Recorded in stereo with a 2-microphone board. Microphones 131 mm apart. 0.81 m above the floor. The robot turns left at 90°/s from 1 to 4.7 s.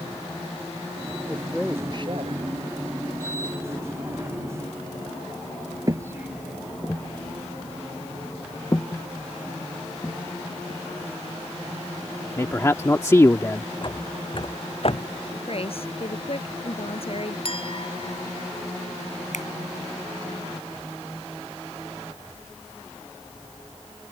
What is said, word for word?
It's crazy shot. May perhaps not see you again. Grace gave a quick, involuntary...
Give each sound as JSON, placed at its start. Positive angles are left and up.
{"t": 1.3, "sound": "a man speaking", "azimuth_deg": 25}
{"t": 5.9, "sound": "footsteps", "side_deg": -30}
{"t": 12.4, "sound": "a man speaking", "side_deg": 25}
{"t": 13.8, "sound": "footsteps", "side_deg": 40}
{"t": 15.4, "sound": "a woman speaking", "side_deg": 55}
{"t": 17.4, "sound": "a clink", "side_deg": 50}
{"t": 19.3, "sound": "a finger snap", "side_deg": 80}